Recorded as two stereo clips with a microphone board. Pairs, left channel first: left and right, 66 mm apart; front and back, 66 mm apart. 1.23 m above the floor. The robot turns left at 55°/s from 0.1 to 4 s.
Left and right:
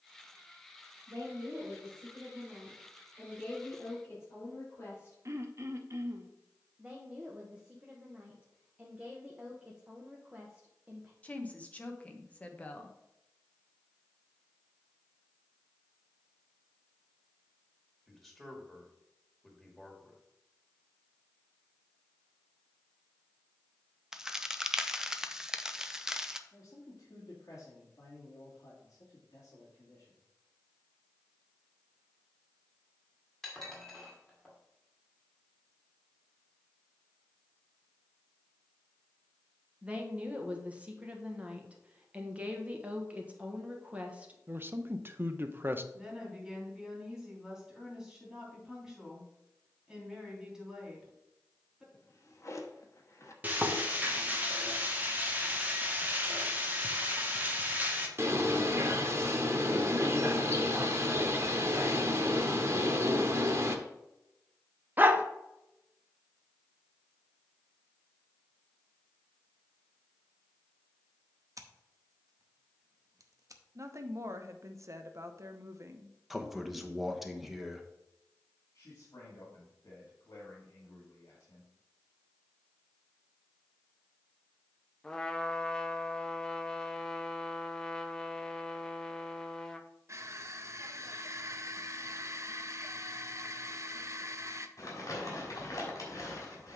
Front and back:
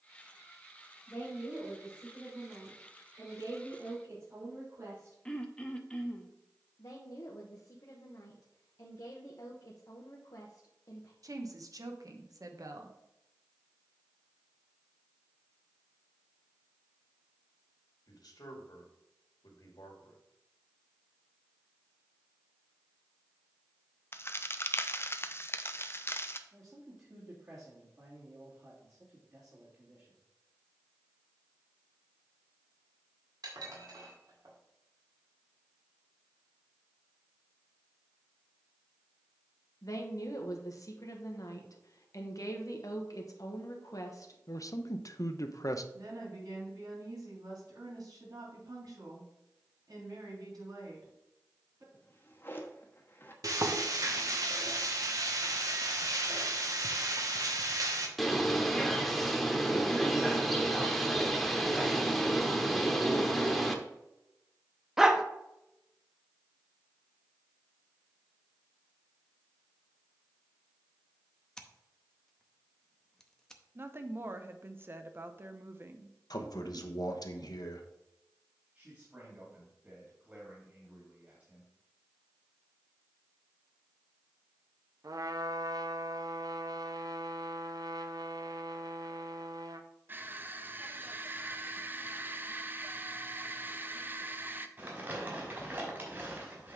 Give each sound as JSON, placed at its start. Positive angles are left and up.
{"t": 1.1, "sound": "a woman speaking", "azimuth_deg": -65, "distance_m": 3.5}
{"t": 5.2, "sound": "throat clearing", "azimuth_deg": -70, "distance_m": 0.8}
{"t": 6.8, "sound": "a woman speaking", "azimuth_deg": -20, "distance_m": 1.1}
{"t": 11.2, "sound": "a woman speaking", "azimuth_deg": 155, "distance_m": 1.0}
{"t": 18.1, "sound": "a man speaking", "azimuth_deg": 0, "distance_m": 2.0}
{"t": 24.1, "sound": "a crack", "azimuth_deg": -15, "distance_m": 0.5}
{"t": 26.5, "sound": "a man speaking", "azimuth_deg": 135, "distance_m": 2.0}
{"t": 33.4, "sound": "dishes clattering", "azimuth_deg": 175, "distance_m": 2.0}
{"t": 39.8, "sound": "a woman speaking", "azimuth_deg": -20, "distance_m": 1.3}
{"t": 44.5, "sound": "a man speaking", "azimuth_deg": -30, "distance_m": 0.7}
{"t": 45.9, "sound": "a woman speaking", "azimuth_deg": -170, "distance_m": 3.0}
{"t": 51.9, "sound": "a drawer", "azimuth_deg": 50, "distance_m": 1.0}
{"t": 53.4, "sound": "frying", "azimuth_deg": -150, "distance_m": 1.0}
{"t": 58.2, "sound": "a bird", "azimuth_deg": -85, "distance_m": 1.0}
{"t": 65.0, "sound": "a dog barking", "azimuth_deg": -100, "distance_m": 0.6}
{"t": 71.6, "sound": "scissors", "azimuth_deg": -80, "distance_m": 0.8}
{"t": 73.8, "sound": "a woman speaking", "azimuth_deg": -125, "distance_m": 0.7}
{"t": 76.3, "sound": "a man speaking", "azimuth_deg": 0, "distance_m": 1.1}
{"t": 78.8, "sound": "a man speaking", "azimuth_deg": 115, "distance_m": 2.0}
{"t": 85.0, "sound": "a trumpet", "azimuth_deg": 170, "distance_m": 0.6}
{"t": 90.1, "sound": "crushing", "azimuth_deg": -120, "distance_m": 0.5}
{"t": 94.8, "sound": "crumpling", "azimuth_deg": 125, "distance_m": 3.0}